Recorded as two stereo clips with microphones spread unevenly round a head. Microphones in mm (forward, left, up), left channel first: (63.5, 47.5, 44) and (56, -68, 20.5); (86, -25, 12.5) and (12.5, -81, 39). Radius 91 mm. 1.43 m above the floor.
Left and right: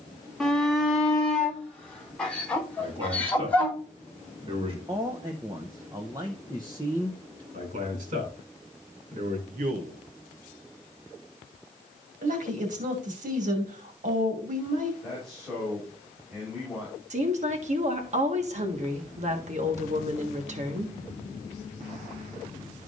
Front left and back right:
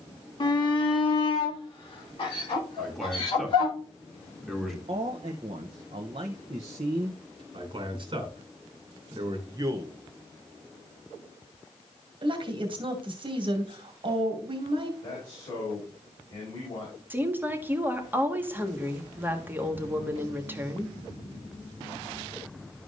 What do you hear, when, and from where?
0.4 s a shout: straight ahead, 2 m; by 3.8 s 10° left, 5 m
2.8 s a man speaking: 50° right, 3 m
4.9 s a man speaking: 170° right, 0.7 m
7.5 s a man speaking: 110° right, 3 m
9.5 s a man speaking: 95° right, 1.0 m
12.2 s a woman speaking: 115° right, 2.5 m
15.0 s a man speaking: 5° right, 6 m
17.1 s a woman speaking: 75° right, 1.7 m